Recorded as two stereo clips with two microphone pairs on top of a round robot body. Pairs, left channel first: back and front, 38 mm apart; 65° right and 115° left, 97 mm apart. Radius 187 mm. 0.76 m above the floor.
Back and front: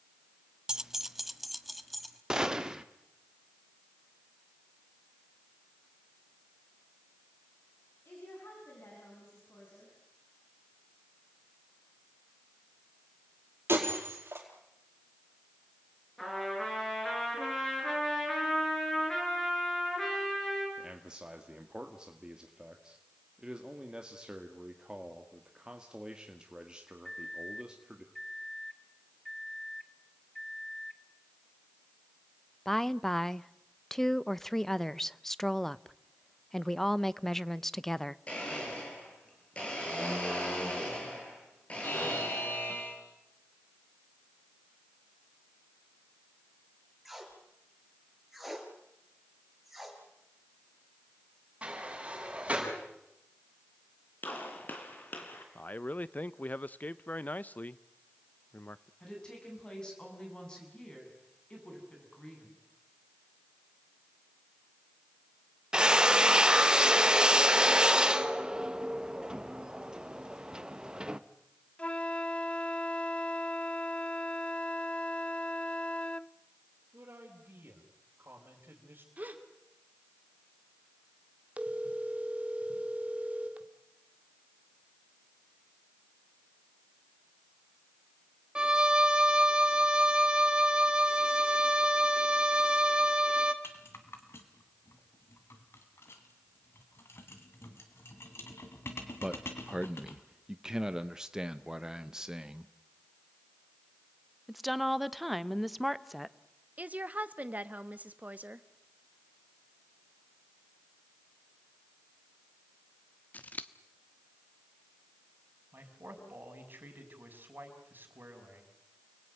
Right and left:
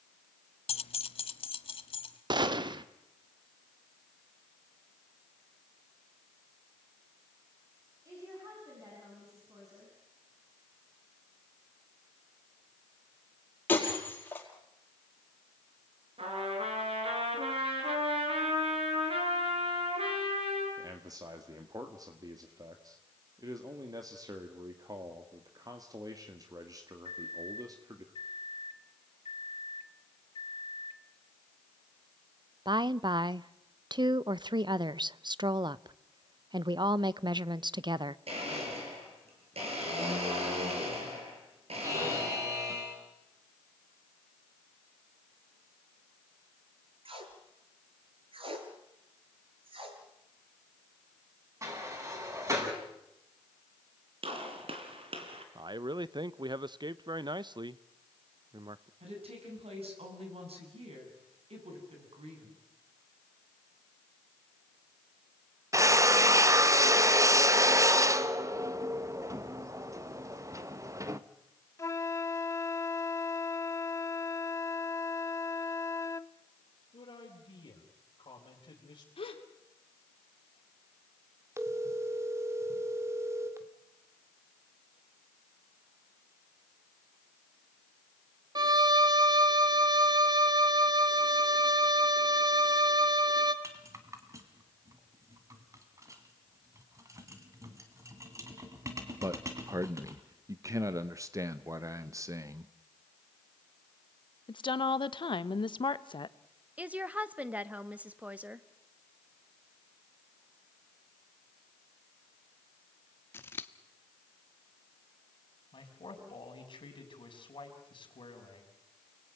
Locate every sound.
0.7 s keys jangling: 75° right, 0.5 m; by 2.2 s 95° right, 1.7 m
2.3 s a gunshot: 70° left, 1.0 m
8.1 s a woman speaking: 170° left, 7.5 m
13.7 s breaking glass: straight ahead, 4.5 m
16.2 s a trumpet: 95° left, 6 m
20.8 s a man speaking: 65° left, 2.0 m
27.1 s a microwave: 100° right, 2 m
32.6 s a woman speaking: 95° left, 0.8 m
38.3 s a blender: 120° left, 10 m
41.8 s a buzzer: 170° left, 7 m
47.0 s tape being pulled: 85° left, 3.5 m
51.6 s a sliding door: 55° left, 7 m
54.2 s a gunshot: 140° left, 3 m
55.5 s a man speaking: 140° left, 0.7 m
59.0 s a woman speaking: 105° left, 8 m
65.7 s a drill: 60° left, 1.2 m
71.8 s a flute: 125° right, 0.7 m
76.9 s a man speaking: 35° right, 4 m
79.2 s a gasp: 45° right, 3 m
81.6 s a phone ringing: 50° left, 1.8 m
88.5 s a violin: 65° left, 1.0 m
93.6 s a rattle: 175° left, 1.9 m
99.2 s a man speaking: 65° left, 1.0 m
104.5 s a woman speaking: 90° right, 1.1 m
106.8 s a woman speaking: 40° left, 1.4 m
113.3 s scissors: 135° right, 0.9 m
115.7 s a man speaking: 30° right, 5.5 m